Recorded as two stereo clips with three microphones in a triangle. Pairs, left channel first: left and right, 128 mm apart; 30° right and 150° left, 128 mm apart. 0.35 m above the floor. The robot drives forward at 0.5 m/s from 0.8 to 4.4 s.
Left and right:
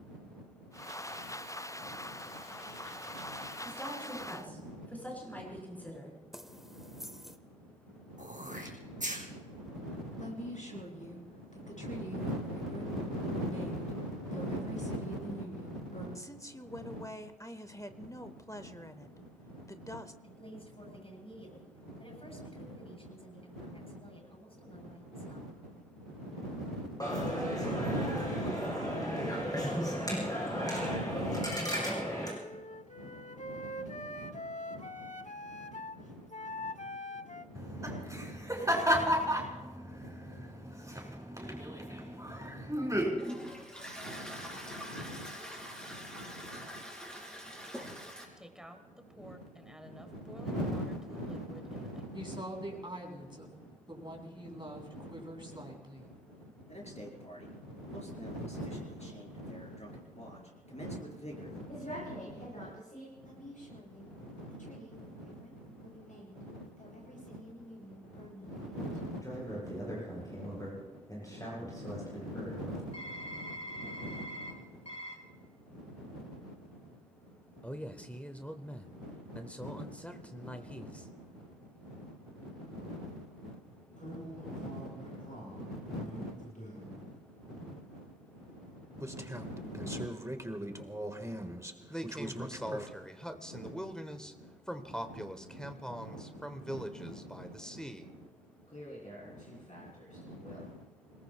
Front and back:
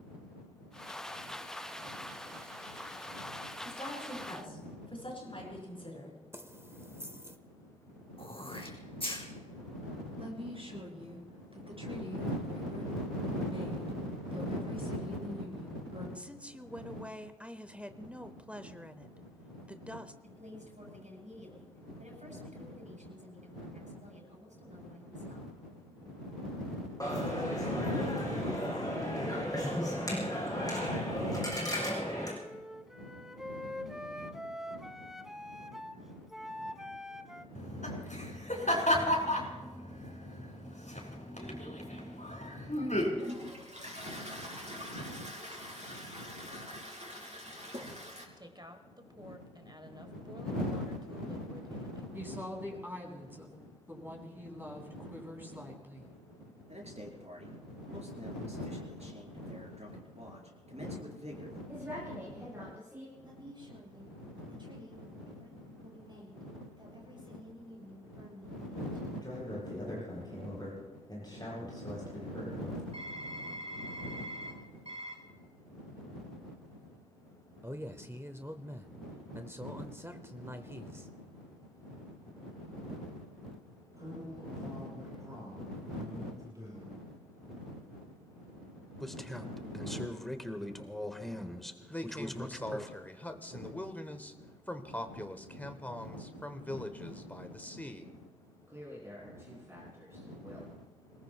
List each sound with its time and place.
3.6 s a woman speaking: 10° left, 6 m; by 6.2 s 15° left, 5.5 m
6.3 s keys jangling: 175° right, 0.8 m
8.2 s throat clearing: 75° right, 3 m
10.2 s a woman speaking: 110° left, 5.5 m
16.1 s a woman speaking: 85° left, 0.8 m
20.2 s a woman speaking: 130° left, 8 m
27.0 s a dropped coin: 30° left, 6 m
32.4 s a flute: 65° left, 0.5 m
37.5 s laughter: 25° right, 5 m
43.2 s a toilet flushing: 175° left, 4 m
48.4 s a woman speaking: 175° right, 1.4 m
52.1 s a woman speaking: 135° right, 3.5 m
56.7 s a man speaking: 120° left, 5 m
61.7 s a woman speaking: 75° left, 9 m
63.2 s a woman speaking: 100° left, 8.5 m
69.1 s a man speaking: 25° left, 8.5 m
72.9 s typing on a keyboard: 120° left, 3.5 m
77.6 s a man speaking: 145° left, 0.8 m
84.0 s a man speaking: 85° left, 8.5 m
89.0 s a man speaking: 115° right, 1.4 m
91.9 s a man speaking: 20° left, 1.1 m
98.7 s a man speaking: 85° left, 3 m